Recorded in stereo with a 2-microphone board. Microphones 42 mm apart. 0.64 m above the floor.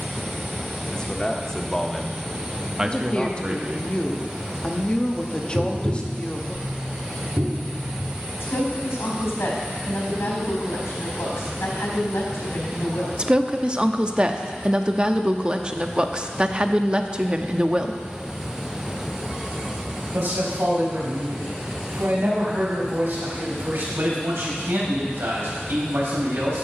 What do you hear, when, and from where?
0.9 s a man speaking: 25° left (ahead or behind), 1.4 m; by 3.9 s 35° right (ahead or behind), 0.9 m
2.9 s a woman speaking: 25° left (ahead or behind), 1.1 m
5.5 s tapping: 60° right (ahead or behind), 1.7 m
8.4 s a woman speaking: 80° left, 4.5 m
13.2 s a woman speaking: 20° right (ahead or behind), 0.7 m
20.1 s a man speaking: 65° right (ahead or behind), 4.5 m
23.9 s a man speaking: 75° right (ahead or behind), 4 m